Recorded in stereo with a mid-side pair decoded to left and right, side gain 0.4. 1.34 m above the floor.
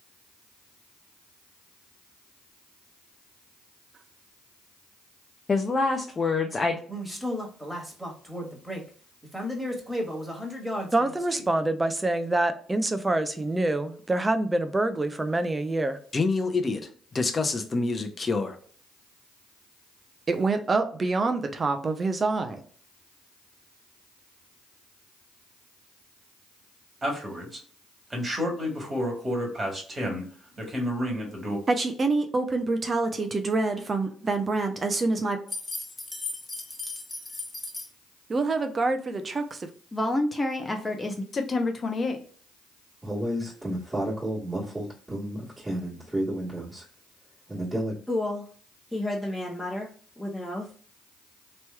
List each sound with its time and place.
5.5 s a woman speaking: 30° left, 0.6 m
6.9 s a man speaking: straight ahead, 1.6 m
10.9 s a woman speaking: 20° right, 0.5 m
16.1 s a man speaking: 35° left, 0.8 m
20.3 s a woman speaking: 40° right, 0.6 m
27.0 s a man speaking: 30° right, 1.7 m
31.7 s a woman speaking: 40° right, 0.5 m
35.5 s keys jangling: 15° left, 0.9 m
38.3 s a woman speaking: 35° right, 0.6 m
39.9 s a woman speaking: 15° left, 0.7 m
41.3 s a woman speaking: 40° left, 0.8 m
43.0 s a man speaking: 15° right, 1.6 m
48.1 s a woman speaking: 5° left, 1.0 m